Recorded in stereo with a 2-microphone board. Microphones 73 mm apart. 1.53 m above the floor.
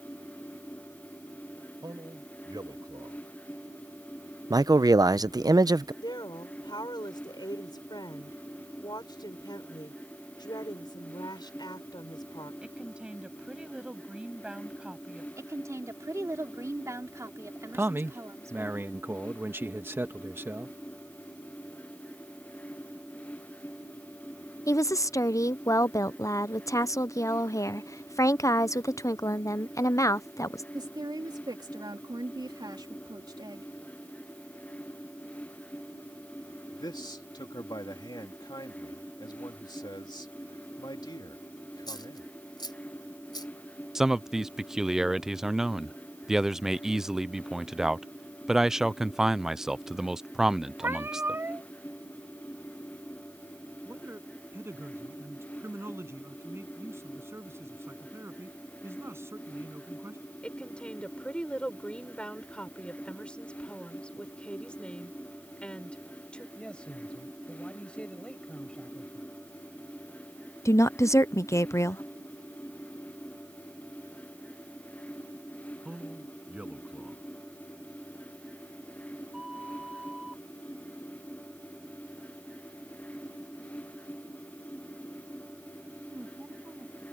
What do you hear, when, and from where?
1.8 s a man speaking: 70° right (ahead or behind)
4.5 s a man speaking: 60° right (ahead or behind)
6.0 s a woman speaking: 80° left
12.6 s a woman speaking: 10° right (ahead or behind)
15.4 s a woman speaking: 45° right (ahead or behind)
17.7 s a man speaking: 30° right (ahead or behind)
24.7 s a woman speaking: 45° left (ahead or behind)
30.7 s a woman speaking: 90° right
36.7 s a man speaking: 75° left (ahead or behind)
41.9 s a dropped coin: 75° left (ahead or behind)
44.0 s a man speaking: 5° right (ahead or behind)
50.8 s a cat meowing: 35° right (ahead or behind)
53.9 s a man speaking: 35° right (ahead or behind)
60.4 s a woman speaking: 15° left (ahead or behind)
66.5 s a man speaking: 15° left (ahead or behind)
70.7 s a woman speaking: 40° left (ahead or behind)
75.8 s a man speaking: 20° right (ahead or behind)
79.3 s a flute: 10° right (ahead or behind)
86.1 s a woman speaking: 30° right (ahead or behind)